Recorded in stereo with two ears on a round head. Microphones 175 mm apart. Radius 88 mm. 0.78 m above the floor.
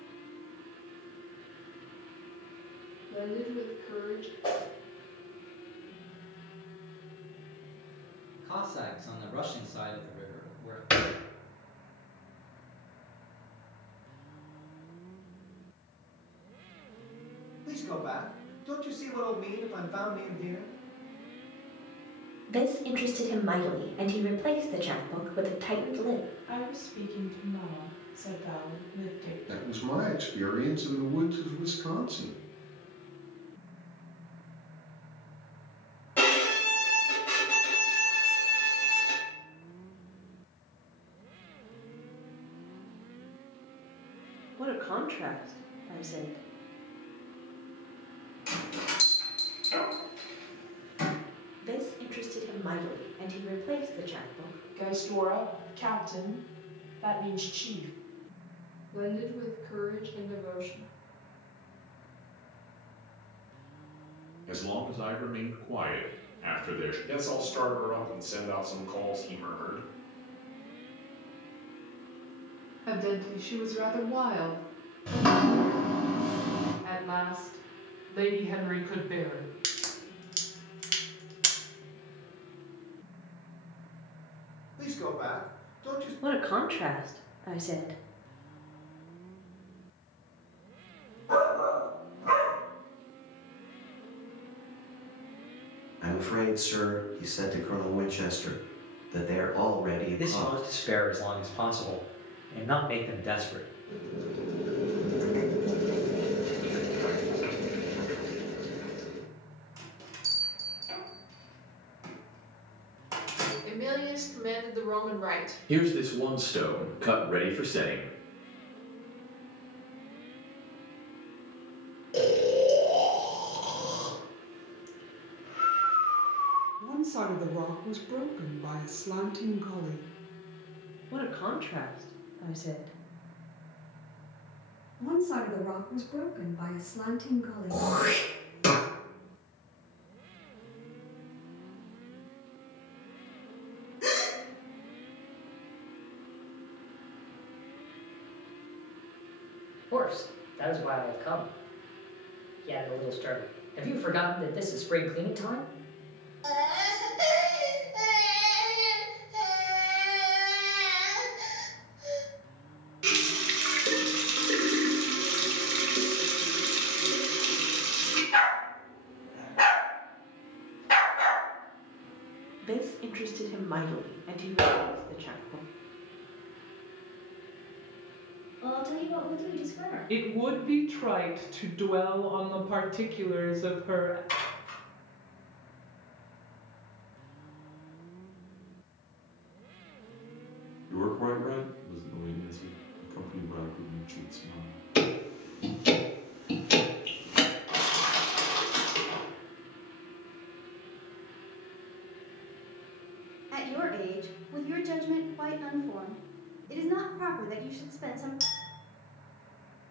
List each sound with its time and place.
3.1 s a woman speaking: 40° left (ahead or behind), 1.7 m
4.4 s a whoosh: 25° left (ahead or behind), 0.7 m
8.3 s a man speaking: 50° left (ahead or behind), 1.6 m
10.9 s a thud: 5° left (ahead or behind), 1.0 m
17.7 s a man speaking: 25° left (ahead or behind), 1.5 m
22.5 s a woman speaking: 10° right (ahead or behind), 1.0 m
26.5 s a woman speaking: 35° left (ahead or behind), 1.6 m
29.5 s a man speaking: 30° right (ahead or behind), 0.8 m
36.2 s a violin: 10° left (ahead or behind), 0.7 m
44.6 s a woman speaking: 15° right (ahead or behind), 0.6 m
48.5 s a bell: 45° left (ahead or behind), 1.6 m
51.6 s a woman speaking: 20° right (ahead or behind), 0.7 m
54.8 s a woman speaking: 25° right (ahead or behind), 1.1 m
58.9 s a woman speaking: 55° left (ahead or behind), 1.5 m
64.5 s a man speaking: 30° right (ahead or behind), 0.9 m
67.1 s a man speaking: 5° left (ahead or behind), 1.3 m
72.9 s a woman speaking: 15° right (ahead or behind), 0.9 m
75.1 s dripping: 5° left (ahead or behind), 0.7 m
76.8 s a woman speaking: 10° right (ahead or behind), 0.9 m
79.6 s a crack: 40° right (ahead or behind), 0.6 m
84.8 s a man speaking: 10° left (ahead or behind), 1.0 m
86.2 s a woman speaking: 5° right (ahead or behind), 0.5 m
91.3 s a shout: 55° left (ahead or behind), 0.9 m
96.0 s a man speaking: 55° left (ahead or behind), 1.2 m
100.2 s a man speaking: 10° left (ahead or behind), 0.6 m
103.9 s boiling: 35° left (ahead or behind), 1.7 m
109.8 s a bell: 20° right (ahead or behind), 0.6 m
113.6 s a woman speaking: 15° right (ahead or behind), 0.7 m
115.7 s a man speaking: 30° right (ahead or behind), 0.8 m
122.1 s snoring: 40° left (ahead or behind), 0.9 m
126.8 s a woman speaking: 30° right (ahead or behind), 0.5 m
131.1 s a woman speaking: 25° left (ahead or behind), 0.5 m
135.0 s a woman speaking: 25° left (ahead or behind), 0.8 m
137.7 s throat clearing: 45° left (ahead or behind), 1.4 m
144.0 s a gasp: 60° left (ahead or behind), 0.6 m
149.9 s a man speaking: 50° left (ahead or behind), 1.0 m
156.4 s a baby crying: 20° right (ahead or behind), 0.7 m
163.0 s a running tap: 60° right (ahead or behind), 0.5 m
168.3 s a dog barking: 45° left (ahead or behind), 1.3 m
172.6 s a woman speaking: 10° right (ahead or behind), 0.5 m
174.6 s knocking: 35° right (ahead or behind), 0.8 m
178.6 s a woman speaking: 45° left (ahead or behind), 1.4 m
180.1 s a woman speaking: 35° right (ahead or behind), 0.6 m
184.3 s dishes clattering: 45° left (ahead or behind), 1.6 m
190.9 s a man speaking: 35° left (ahead or behind), 0.7 m
194.9 s ticking: 50° left (ahead or behind), 0.9 m
197.7 s crushing: 40° left (ahead or behind), 1.4 m
203.5 s a woman speaking: 15° right (ahead or behind), 0.6 m
208.4 s a clink: 40° left (ahead or behind), 0.7 m